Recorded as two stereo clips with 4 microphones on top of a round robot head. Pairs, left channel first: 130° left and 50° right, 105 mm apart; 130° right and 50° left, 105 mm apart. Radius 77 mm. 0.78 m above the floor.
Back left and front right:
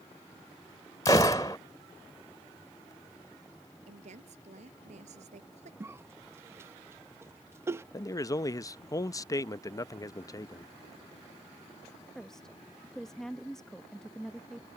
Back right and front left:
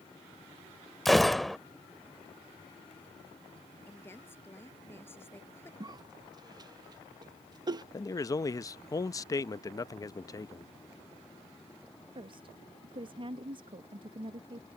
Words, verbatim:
Against blank faces, they click. And there is only his own statement that nothing has been taken. First, he put his hand in his coat and took another paper.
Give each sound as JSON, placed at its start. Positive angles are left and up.
{"t": 1.1, "sound": "a gunshot", "azimuth_deg": 145}
{"t": 3.9, "sound": "a woman speaking", "azimuth_deg": -60}
{"t": 5.8, "sound": "a cough", "azimuth_deg": 10}
{"t": 7.9, "sound": "a man speaking", "azimuth_deg": 180}
{"t": 12.2, "sound": "a woman speaking", "azimuth_deg": 45}